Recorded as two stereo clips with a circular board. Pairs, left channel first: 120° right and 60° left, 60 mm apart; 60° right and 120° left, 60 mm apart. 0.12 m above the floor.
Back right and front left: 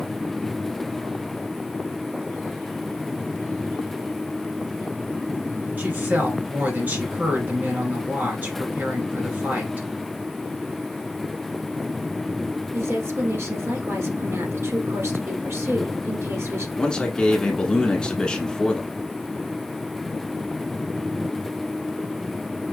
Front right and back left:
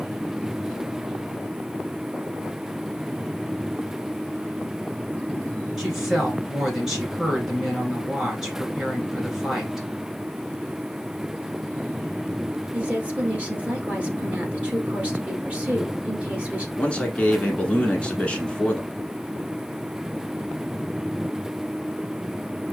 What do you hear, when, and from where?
5.8 s a woman speaking: 45° left, 1.9 m
12.7 s a woman speaking: 55° left, 1.5 m
16.8 s a man speaking: 75° right, 1.1 m